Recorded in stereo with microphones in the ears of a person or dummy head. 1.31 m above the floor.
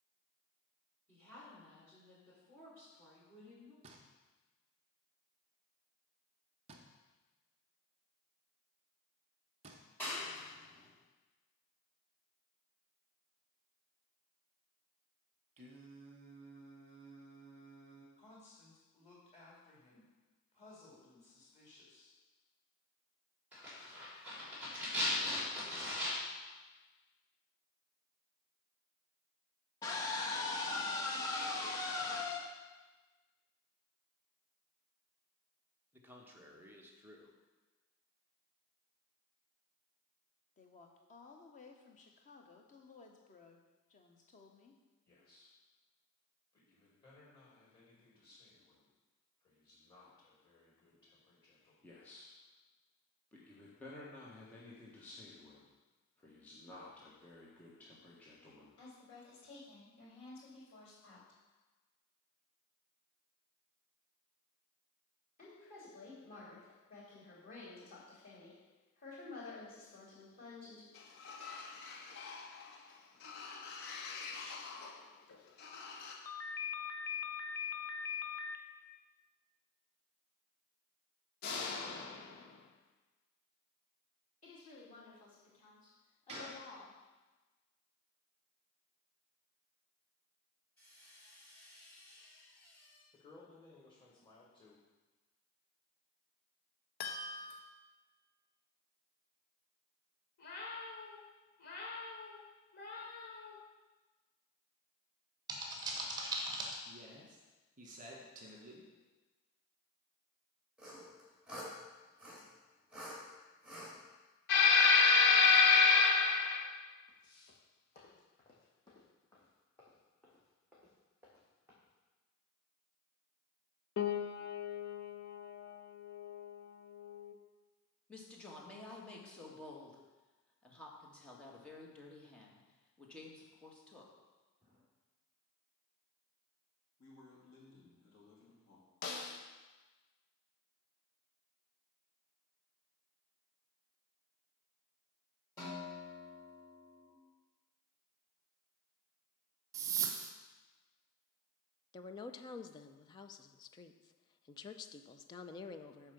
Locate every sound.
1.1 s a woman speaking: 15° left (ahead or behind), 3.5 m
3.8 s knocking: 35° right (ahead or behind), 0.6 m
10.0 s a clap: 10° left (ahead or behind), 4 m
15.6 s singing: 40° right (ahead or behind), 1.6 m
18.2 s a woman speaking: 35° left (ahead or behind), 3 m
23.5 s tearing paper: 10° right (ahead or behind), 3.5 m
29.8 s a scream: 20° left (ahead or behind), 2.0 m
35.9 s a man speaking: 10° right (ahead or behind), 1.3 m
40.6 s a woman speaking: 35° left (ahead or behind), 1.1 m
45.0 s a man speaking: 25° left (ahead or behind), 4.5 m
51.8 s a man speaking: 5° left (ahead or behind), 1.3 m
58.8 s a woman speaking: 75° left (ahead or behind), 4.5 m
65.4 s a woman speaking: 45° left (ahead or behind), 3 m
70.9 s a sliding door: 65° left (ahead or behind), 1.4 m
76.2 s a ringtone: 15° left (ahead or behind), 0.6 m
81.4 s a door slam: 60° left (ahead or behind), 1.8 m
84.4 s a woman speaking: 40° left (ahead or behind), 2.0 m
86.3 s a gunshot: 35° right (ahead or behind), 2 m
90.8 s a squeak: 15° left (ahead or behind), 4.5 m
93.1 s a man speaking: 25° left (ahead or behind), 1.7 m
97.0 s a chime: 50° left (ahead or behind), 0.6 m
100.4 s a cat meowing: 50° left (ahead or behind), 1.4 m
105.5 s typing on a keyboard: 25° right (ahead or behind), 1.6 m
106.8 s a man speaking: 45° right (ahead or behind), 1.6 m
110.8 s sawing: 5° right (ahead or behind), 2 m
114.5 s an alarm: 60° left (ahead or behind), 1.8 m
117.1 s footsteps: 50° left (ahead or behind), 3.5 m; by 122.0 s 15° right (ahead or behind), 4 m
124.0 s a piano: 60° left (ahead or behind), 0.8 m
128.1 s a woman speaking: 10° left (ahead or behind), 1.6 m
134.6 s a drawer: 20° right (ahead or behind), 2 m
137.0 s a man speaking: 70° left (ahead or behind), 2.5 m
139.0 s a snare drum: 55° left (ahead or behind), 1.4 m
145.6 s a guitar: 15° left (ahead or behind), 4 m
149.7 s a whoosh: 20° right (ahead or behind), 0.8 m
151.9 s a woman speaking: 20° left (ahead or behind), 0.6 m